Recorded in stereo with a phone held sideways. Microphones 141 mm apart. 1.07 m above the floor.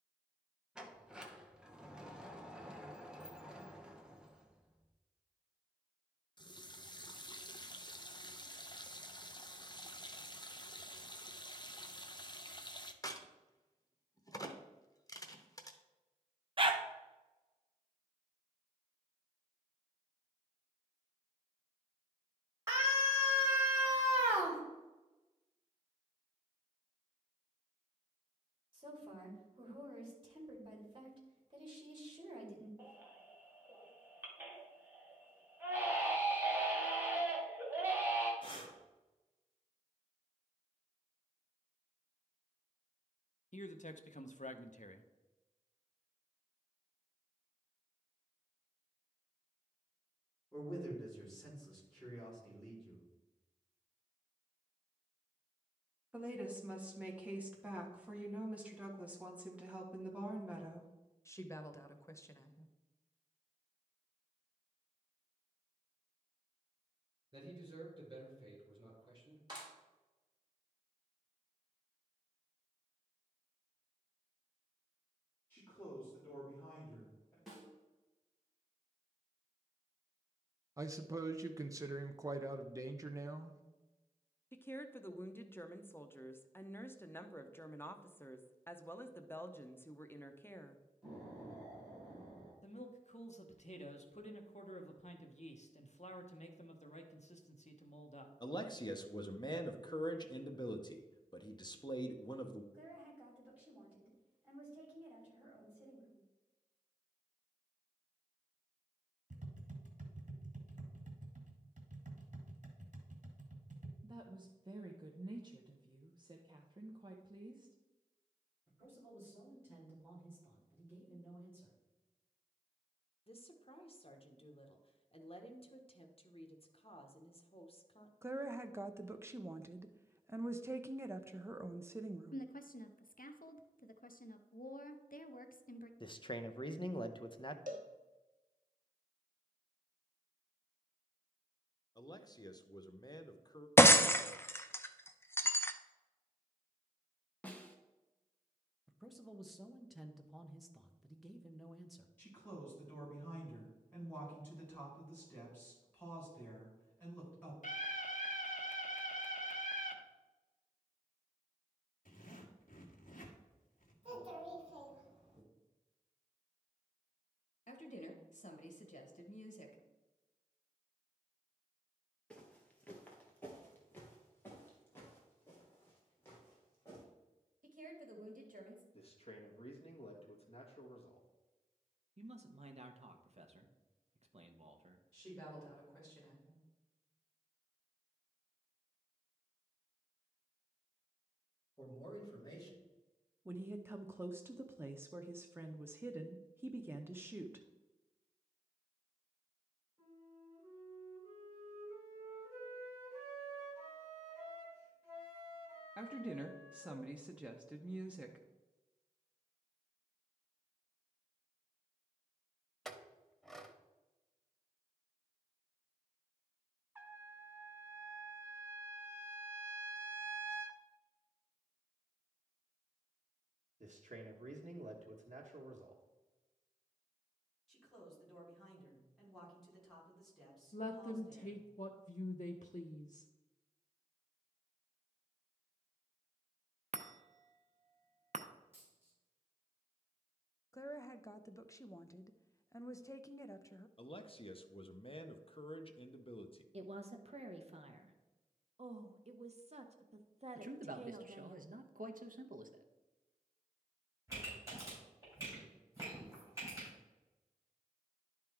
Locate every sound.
0.8 s a sliding door: 5° right (ahead or behind), 0.9 m
6.4 s a running tap: 35° left (ahead or behind), 0.6 m
13.0 s a crack: 25° left (ahead or behind), 0.8 m
16.6 s a dog barking: 40° right (ahead or behind), 0.8 m
22.7 s a scream: 20° right (ahead or behind), 4 m
28.7 s a woman speaking: 35° right (ahead or behind), 2.5 m
32.8 s a baby crying: 15° right (ahead or behind), 1.7 m
38.4 s breathing: 35° left (ahead or behind), 1.9 m
43.5 s a man speaking: 60° left (ahead or behind), 0.6 m
50.5 s a man speaking: 5° left (ahead or behind), 4 m
56.1 s a woman speaking: 10° right (ahead or behind), 1.7 m
61.2 s a woman speaking: 20° left (ahead or behind), 0.8 m
67.3 s a man speaking: 35° right (ahead or behind), 4 m
69.5 s a clap: 30° right (ahead or behind), 3 m
75.5 s a man speaking: 15° left (ahead or behind), 3 m
77.5 s a snare drum: centre (ahead or behind), 3.5 m
80.8 s a man speaking: 25° right (ahead or behind), 0.6 m
84.5 s a woman speaking: 15° left (ahead or behind), 0.6 m
91.0 s an explosion: centre (ahead or behind), 4.5 m
92.6 s a man speaking: 55° left (ahead or behind), 1.0 m
98.4 s a man speaking: 30° left (ahead or behind), 0.8 m
102.7 s a woman speaking: 10° right (ahead or behind), 4.5 m
109.3 s tapping: 60° right (ahead or behind), 1.7 m
114.0 s a woman speaking: 30° right (ahead or behind), 0.7 m
118.7 s a man speaking: 15° right (ahead or behind), 4 m
123.3 s a woman speaking: 45° left (ahead or behind), 1.0 m
128.2 s a woman speaking: 20° right (ahead or behind), 0.5 m
132.3 s a woman speaking: 85° left, 0.6 m
136.0 s a man speaking: 35° left (ahead or behind), 0.6 m
137.7 s a cowbell: 70° right (ahead or behind), 1.0 m
141.9 s a man speaking: 30° left (ahead or behind), 0.6 m
143.8 s breaking glass: 15° left (ahead or behind), 0.5 m
147.4 s a snare drum: 10° left (ahead or behind), 1.0 m
148.9 s a man speaking: centre (ahead or behind), 0.8 m
152.2 s a man speaking: 10° left (ahead or behind), 4 m
157.6 s a scream: 65° left (ahead or behind), 1.3 m
162.1 s a zipper: 70° left (ahead or behind), 1.6 m
164.0 s a child speaking: 40° right (ahead or behind), 3 m
167.7 s a woman speaking: 65° left (ahead or behind), 1.4 m
172.3 s footsteps: 10° left (ahead or behind), 1.2 m; by 177.1 s 15° left (ahead or behind), 3.5 m
177.6 s a woman speaking: 75° right (ahead or behind), 1.5 m
178.9 s a man speaking: 45° left (ahead or behind), 1.6 m
182.2 s a man speaking: 50° right (ahead or behind), 0.9 m
185.1 s a woman speaking: 5° left (ahead or behind), 4.5 m
191.8 s a man speaking: 25° left (ahead or behind), 2.5 m
193.4 s a woman speaking: 15° right (ahead or behind), 0.5 m
200.0 s a flute: 20° right (ahead or behind), 4 m
206.0 s a woman speaking: 10° right (ahead or behind), 0.6 m
212.8 s a clink: centre (ahead or behind), 0.8 m
216.9 s a trumpet: 15° right (ahead or behind), 0.7 m
223.8 s a man speaking: 55° right (ahead or behind), 1.1 m
227.7 s a man speaking: centre (ahead or behind), 3 m
230.7 s a woman speaking: 60° left (ahead or behind), 0.6 m
236.9 s a chime: 60° right (ahead or behind), 0.6 m
238.7 s a dropped coin: 15° right (ahead or behind), 4 m
240.7 s a woman speaking: 20° left (ahead or behind), 0.6 m
244.0 s a man speaking: 40° left (ahead or behind), 0.6 m
246.7 s a woman speaking: 50° right (ahead or behind), 0.9 m
248.8 s a woman speaking: 50° right (ahead or behind), 0.8 m
250.6 s a man speaking: 75° right (ahead or behind), 0.8 m
254.3 s a pop: 20° right (ahead or behind), 4 m